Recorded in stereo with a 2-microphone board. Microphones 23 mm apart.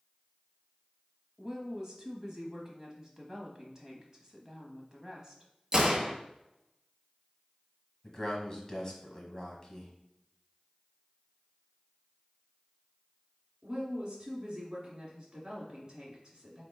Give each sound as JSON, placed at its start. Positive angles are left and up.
{"t": 1.4, "sound": "a woman speaking", "side_deg": -25, "distance_m": 1.1}
{"t": 5.7, "sound": "a gunshot", "side_deg": -30, "distance_m": 0.8}
{"t": 8.0, "sound": "a man speaking", "side_deg": 25, "distance_m": 1.2}
{"t": 13.6, "sound": "a woman speaking", "side_deg": -30, "distance_m": 1.7}